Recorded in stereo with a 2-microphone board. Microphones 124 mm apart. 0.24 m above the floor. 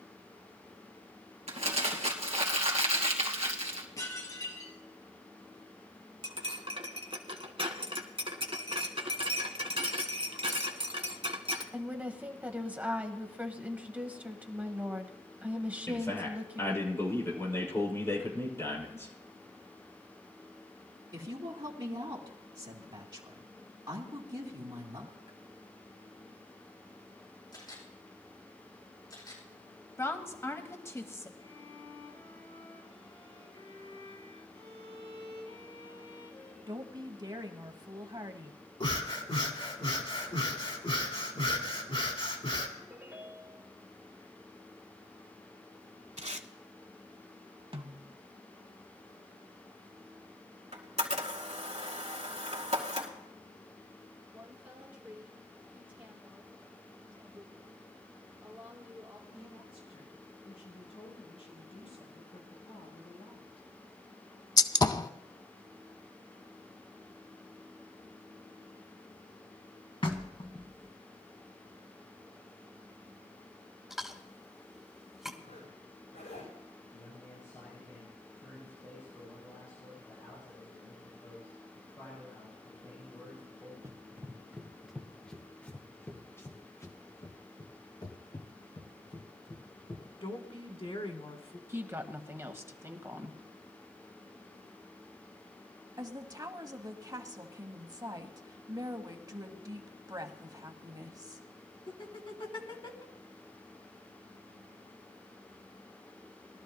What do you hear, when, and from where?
1.5 s crumpling: 60° right (ahead or behind), 2.5 m
4.0 s dishes clattering: 30° left (ahead or behind), 3 m
6.2 s cutlery clinking: 50° right (ahead or behind), 1.2 m
11.7 s a woman speaking: 15° right (ahead or behind), 1.2 m
15.9 s a man speaking: 20° left (ahead or behind), 5.5 m
21.1 s a woman speaking: 45° right (ahead or behind), 2 m
27.5 s a camera shutter: 35° left (ahead or behind), 6.5 m
30.0 s a woman speaking: 20° left (ahead or behind), 0.9 m
31.4 s a violin: 35° left (ahead or behind), 4.5 m
36.7 s a woman speaking: 35° right (ahead or behind), 1.2 m
38.8 s breathing: 50° left (ahead or behind), 2.5 m
42.8 s a ringtone: 15° right (ahead or behind), 7.5 m
46.2 s tape being pulled: 65° right (ahead or behind), 0.8 m
47.7 s a snare drum: 45° right (ahead or behind), 0.9 m
50.7 s a camera shutter: 65° right (ahead or behind), 2.5 m
54.3 s a woman speaking: 15° right (ahead or behind), 6 m
59.3 s a woman speaking: 50° left (ahead or behind), 6 m
64.6 s a gunshot: 30° left (ahead or behind), 0.5 m
70.0 s knocking: 45° left (ahead or behind), 1.6 m
73.9 s chewing: 5° right (ahead or behind), 1.5 m
75.4 s a zipper: 85° left, 8 m
76.9 s a man speaking: 30° left (ahead or behind), 8.5 m
83.8 s running footsteps: 20° right (ahead or behind), 1.3 m; by 90.1 s 40° left (ahead or behind), 3.5 m
90.2 s a woman speaking: 50° left (ahead or behind), 1.7 m
91.7 s a woman speaking: 20° right (ahead or behind), 1.2 m
96.0 s a woman speaking: 30° right (ahead or behind), 1.2 m
101.9 s laughter: 40° left (ahead or behind), 2.5 m